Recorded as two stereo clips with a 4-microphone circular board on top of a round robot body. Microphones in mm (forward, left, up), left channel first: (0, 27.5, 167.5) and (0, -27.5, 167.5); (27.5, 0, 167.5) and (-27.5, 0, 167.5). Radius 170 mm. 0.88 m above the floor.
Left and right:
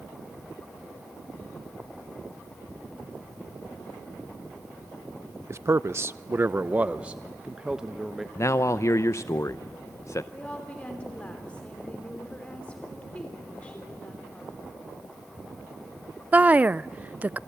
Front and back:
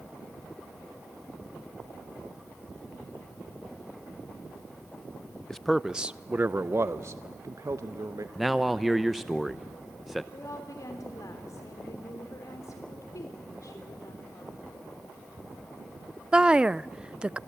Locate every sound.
5.5 s a man speaking: 80° right, 0.8 m; by 8.2 s 175° right, 1.5 m
8.3 s a man speaking: 95° left, 0.9 m
10.3 s a woman speaking: 20° left, 3.5 m
16.3 s a woman speaking: 120° right, 0.7 m